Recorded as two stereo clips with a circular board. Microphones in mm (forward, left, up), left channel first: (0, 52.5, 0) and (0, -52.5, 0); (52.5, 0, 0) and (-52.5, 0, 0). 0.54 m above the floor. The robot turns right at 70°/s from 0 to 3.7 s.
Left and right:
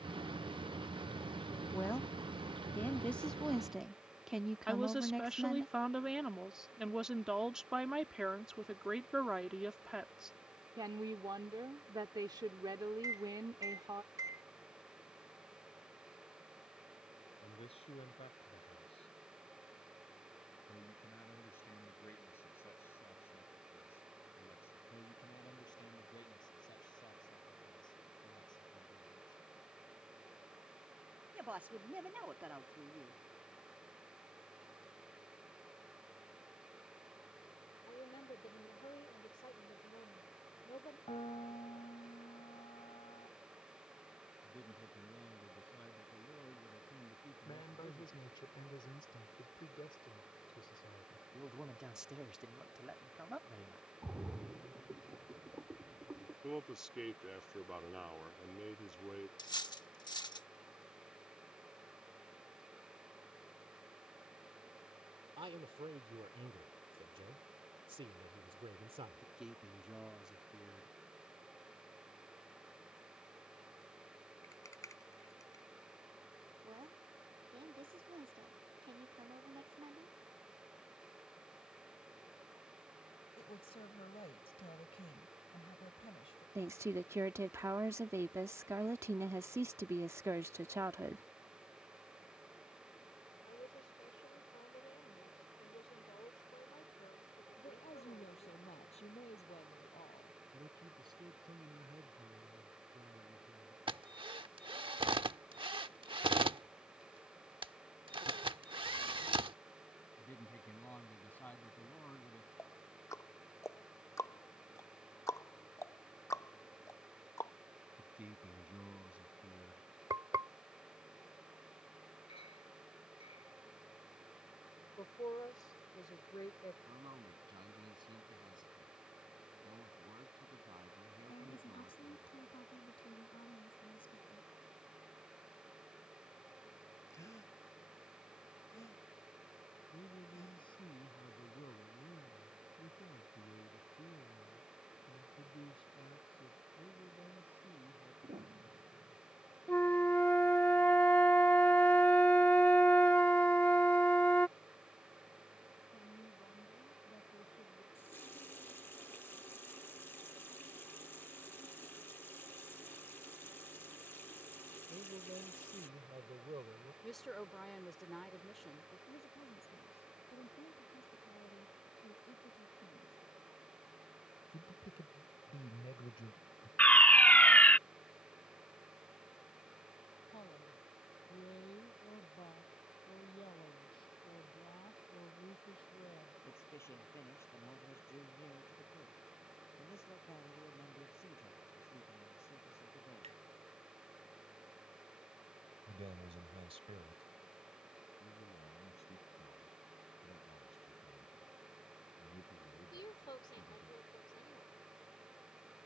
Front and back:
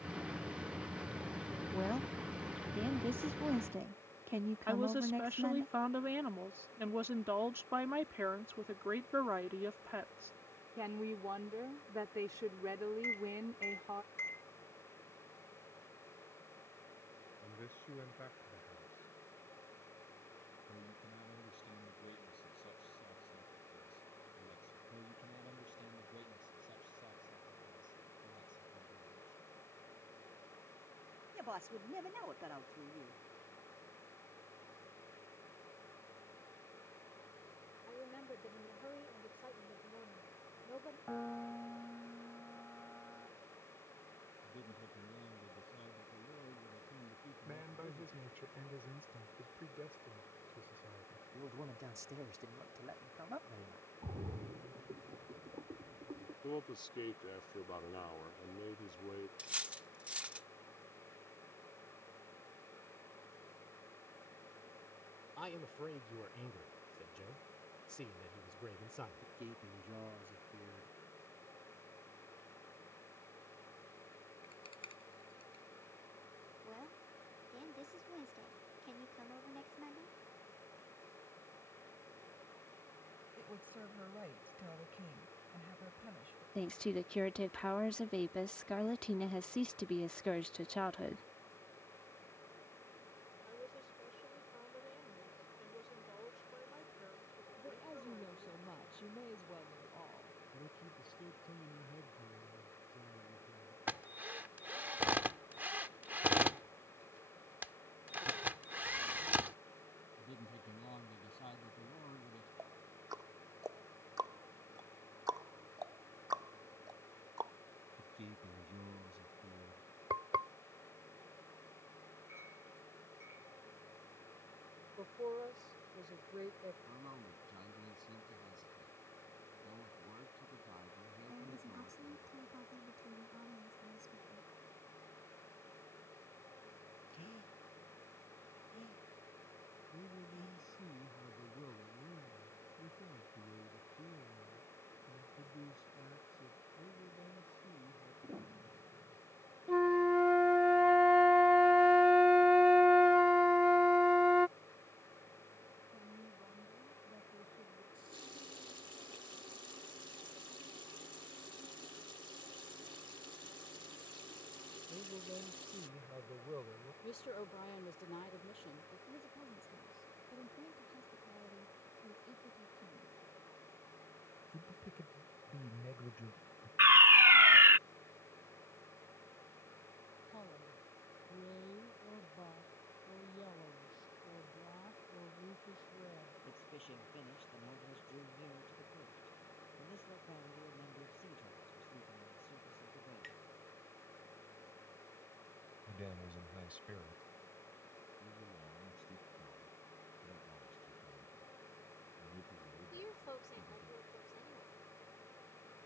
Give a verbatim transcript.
Well, then this is Wednesday. Can you come over next Monday? I was especially fond of animals, and was indulged by my parents with a great variety of pets. Can we wonder that they should readily win a hot... And this she went back to the house. For you cannot understand the greatness of such self-sacrifice. Alexa. For you cannot understand the greatness of such self-sacrifice. Alexa, convenience. Your boss would never know it got out through you. I remembered that in the hurry and excitement of the moment, nobody... It didn't take him long to decide that the Lord would have turned the people... Man, by his nature and his instincts, was predestined for society. The old woman downstairs didn't want to let me come up very much. Philip escaped after about an hour and made his way... I am afraid you are angry, said Joe, seeing that he was grave and silent. The gaping jaws appeared. Well, then this is Wednesday. Can you come over next Monday? It would serve her right to tell the king and have her punished. Thanks to the curative powers of Apis, Scarlatina has ceased to be a scourge to childhood. I was especially fond of animals, and was indulged by my parents with a great variety. But as you know so much, you may as well know all. Better keep a still tongue in your head, Tallulah, Johnny replied. It didn't take him long to decide that the Lord would have... The gaping jaws appeared. Before us was a great... For a moment, John didn't seem to hesitate. Then with word to the driver, he opened the door. There was an absolute telepathy between the audience and the speaker. They will now see how the will alone, without the aid of feeling, can produce acts of over them too hard. Can you wonder that they should... They will then see how the will alone... Mister O'Brien was denied admission. It was a peasant's house, but in point of hospitality, he was equal to a king's. Would the picket be negligent? Color: gray or buff or yellowish or black or rufish red. Its fishing finished, the novelist drew nearer to the cave. In this locality, a number of sea turtles were sleeping on the surface of the bay. Dan was in high spirits. It was a long, steep climb, but at last he came to it. And with a ray... You folks ain't regular folks anyway.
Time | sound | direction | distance
1.7 | a woman speaking | 50° left | ?
4.7 | a woman speaking | 165° right | ?
10.8 | a woman speaking | 130° right | ?
13.0 | a microwave | 55° right | ?
17.4 | a man speaking | 70° left | ?
20.7 | a man speaking | 20° left | ?
24.9 | a man speaking | 135° left | ?
31.3 | a woman speaking | 150° right | ?
37.9 | a woman speaking | 70° left | ?
41.1 | a piano | 85° left | ?
44.4 | a man speaking | 10° left | ?
47.5 | a man speaking | 115° left | ?
51.3 | a man speaking | 170° right | ?
54.0 | a splash | 165° right | ?
56.4 | a man speaking | 10° right | ?
59.4 | cutlery clinking | 110° left | ?
65.4 | a man speaking | 80° right | ?
69.2 | a man speaking | 165° right | ?
74.4 | a rattle | 30° left | ?
76.6 | a woman speaking | 100° right | ?
83.4 | a woman speaking | 110° left | ?
86.5 | a woman speaking | 70° right | ?
93.5 | a woman speaking | 90° left | ?
97.6 | a woman speaking | 80° left | ?
100.5 | a man speaking | 40° right | ?
103.9 | a drill | 110° right | ?
110.2 | a man speaking | 15° left | ?
112.6 | ticking | 140° left | ?
118.0 | a man speaking | 170° right | ?
120.1 | frying | 140° right | ?
122.3 | a clink | 115° left | ?
125.0 | a woman speaking | 135° left | ?
126.9 | a man speaking | 135° right | ?
131.3 | a woman speaking | 120° left | ?
137.1 | a gasp | 25° left | ?
139.9 | a man speaking | 55° left | ?
146.8 | a man speaking | 20° left | ?
148.2 | a piano | 110° right | ?
149.7 | a flute | 130° left | ?
155.9 | a woman speaking | 130° left | ?
157.9 | a running tap | 155° left | ?
164.9 | a man speaking | 110° right | ?
167.0 | a woman speaking | straight ahead | ?
169.1 | a woman speaking | 95° left | ?
174.5 | a man speaking | 65° left | ?
176.8 | a fire alarm | 150° left | ?
180.3 | a woman speaking | 50° left | ?
186.4 | a man speaking | 25° left | ?
193.2 | tapping | 85° right | ?
195.9 | a man speaking | 105° right | ?
198.2 | a man speaking | 85° left | ?
202.9 | a woman speaking | 55° left | ?